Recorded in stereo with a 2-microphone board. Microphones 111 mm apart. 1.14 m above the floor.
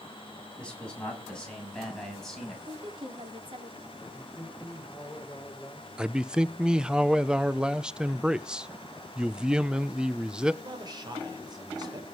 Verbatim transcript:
This was not the same band I had seen it. I bethink me how at our last embrace you vehemently resist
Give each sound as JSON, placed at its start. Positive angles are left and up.
{"t": 0.6, "sound": "a man speaking", "side_deg": 10, "distance_m": 7.5}
{"t": 2.7, "sound": "a woman speaking", "side_deg": -50, "distance_m": 3.5}
{"t": 4.0, "sound": "a man speaking", "side_deg": 0, "distance_m": 5.0}
{"t": 6.0, "sound": "a man speaking", "side_deg": -5, "distance_m": 0.6}
{"t": 10.6, "sound": "a man speaking", "side_deg": -40, "distance_m": 4.0}